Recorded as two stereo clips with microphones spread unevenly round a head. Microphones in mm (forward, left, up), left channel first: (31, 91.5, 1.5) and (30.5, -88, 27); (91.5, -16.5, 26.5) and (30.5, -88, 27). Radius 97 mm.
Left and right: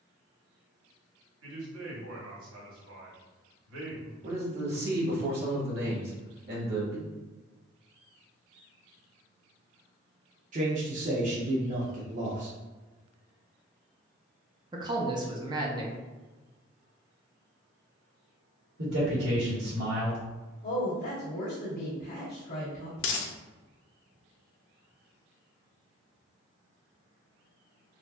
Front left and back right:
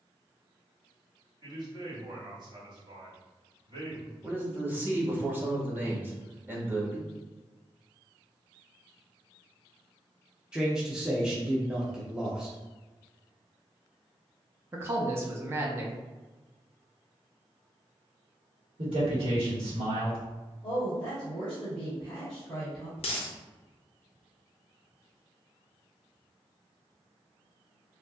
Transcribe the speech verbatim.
What is the C before some of the names? And the b Strange to say, she did not get lost. Her calmness was maddening. The deputation smiled. "Oh, that's worse than being patched," cried Tuppy.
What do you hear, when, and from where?
1.4 s a man speaking: 95° right, 2.0 m
4.2 s a man speaking: 65° right, 1.7 m
10.5 s a man speaking: 50° right, 0.8 m
14.7 s a man speaking: 145° right, 0.7 m
18.8 s a man speaking: 110° right, 1.4 m
20.6 s a woman speaking: 130° left, 1.7 m
23.0 s a dropped coin: 80° left, 0.5 m